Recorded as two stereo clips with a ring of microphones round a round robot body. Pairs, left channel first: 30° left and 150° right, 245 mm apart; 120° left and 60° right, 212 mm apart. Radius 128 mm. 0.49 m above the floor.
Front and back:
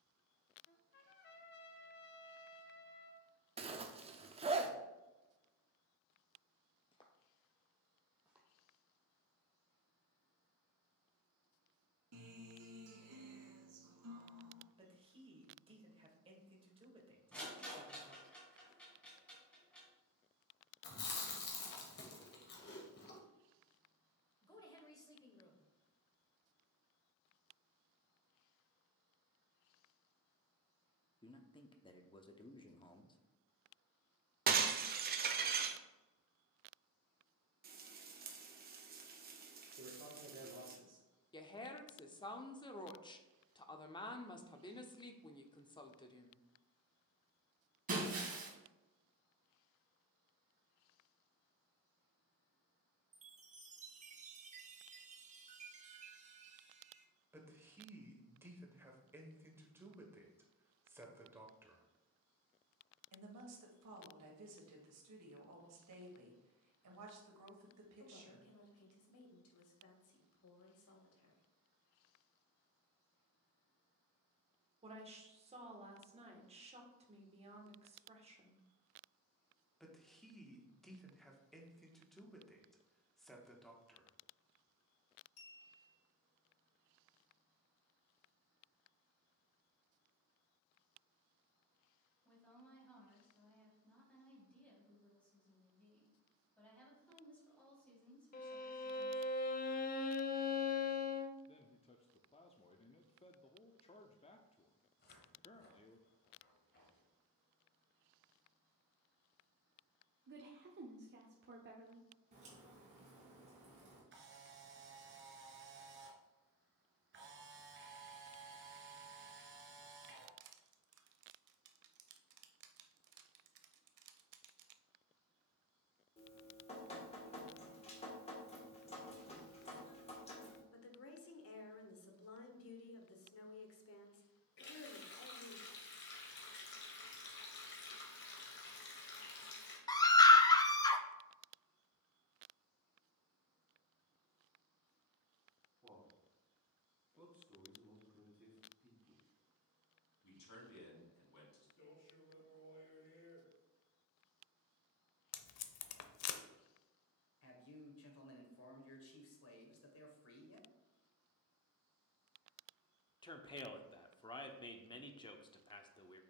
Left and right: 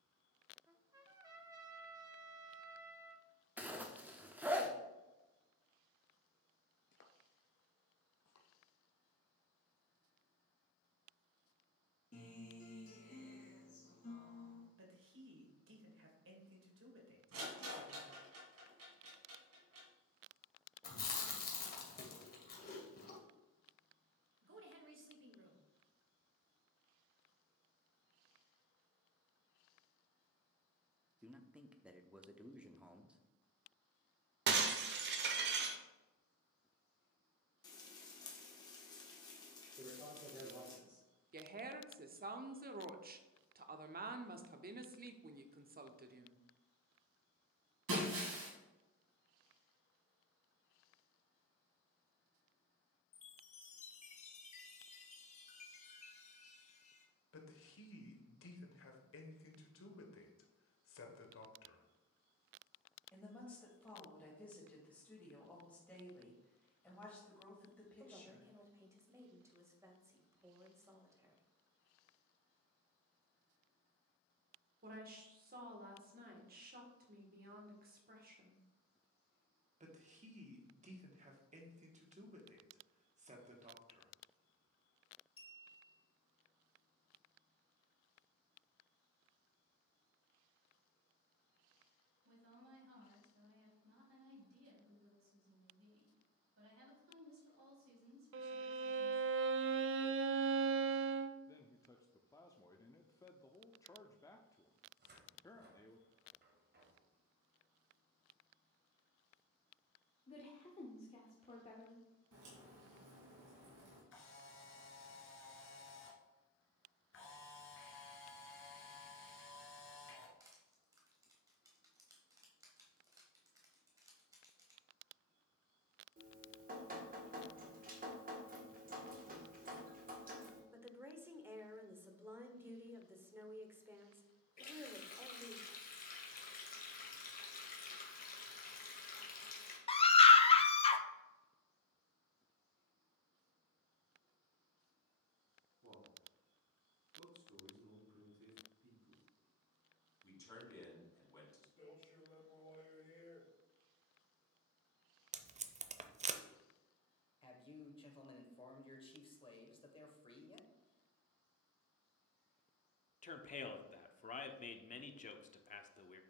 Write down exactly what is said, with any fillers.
But he didn't have anything to do with it. Go to Henry's sleeping room. Do not think that it was a delusion, Holmes. They were talking their losses. Your hair says sounds a roach. The other man must have been asleep when you consulted him. But he didn't have anything to do with it, said the doctor. In the months that followed, I visited the studio almost daily and watched the growth of the picture. The lover cannot paint his maiden to his fancy, poor and solitary. What I sh- saw last night shocked me beyond expression. But he didn't have anything to do with it, said the doctor. With all my heart, I have not an idea who Little Susan will be, but I have a kindness for all Susans for several Then he touched the plasmoid and it fed the whole charge back to him. Apparently, it was... Good heavens, gasped poor Beverly. But the bracing air and the sublime beauty of the snowy expanse thrilled every... Well, book stories will primitive people. We turned in and went... Don't shoot up while you're here. Have you gentlemen informed your chief slaves that they are free yet? Turn pale at that, for I have made many jokes to pass the weary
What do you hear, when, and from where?
0.7 s a trumpet: 5° left, 1.6 m
3.6 s a zipper: 130° right, 0.9 m
6.9 s footsteps: 95° left, 0.7 m; by 8.5 s 125° left, 1.3 m
12.1 s a guitar: straight behind, 1.4 m
14.8 s a man speaking: 85° right, 1.9 m
17.3 s a rattle: 55° right, 2.5 m
20.8 s chewing: 75° left, 2 m
24.4 s a woman speaking: 45° right, 1.9 m
31.2 s a man speaking: 15° left, 0.9 m
34.5 s breaking glass: 100° right, 0.9 m
37.6 s frying: 175° right, 1.5 m
39.8 s a man speaking: 135° right, 1.8 m
41.3 s a woman speaking: 35° right, 0.9 m
47.9 s breaking glass: 90° right, 2.5 m
53.1 s a chime: 165° left, 1.1 m
57.3 s a man speaking: 130° left, 1.7 m
63.1 s a woman speaking: 155° right, 2 m
68.0 s a woman speaking: 15° left, 2.5 m
74.8 s a woman speaking: 90° right, 1.8 m
79.8 s a man speaking: 55° right, 1.5 m
85.4 s a clink: 60° left, 4 m
92.2 s a woman speaking: 55° right, 4 m
98.3 s a violin: 30° right, 0.5 m
101.5 s a man speaking: 60° left, 0.7 m
105.0 s a cupboard door: 20° right, 1.6 m
110.3 s a woman speaking: straight behind, 1.0 m
112.3 s a crack: 85° right, 3 m
114.1 s a camera shutter: 165° left, 1.7 m
120.4 s crushing: 135° right, 0.9 m
126.2 s dripping: 25° right, 1.8 m
130.7 s a woman speaking: 20° left, 1.4 m
134.6 s a running tap: 70° left, 1.9 m
139.9 s a scream: 90° left, 0.7 m
145.8 s a man speaking: 65° right, 4 m
150.2 s a man speaking: 45° left, 4 m
151.8 s a man speaking: 65° left, 4 m
155.3 s tape being pulled: straight ahead, 0.6 m
157.4 s a man speaking: 55° left, 1.9 m
163.2 s a man speaking: 90° left, 0.9 m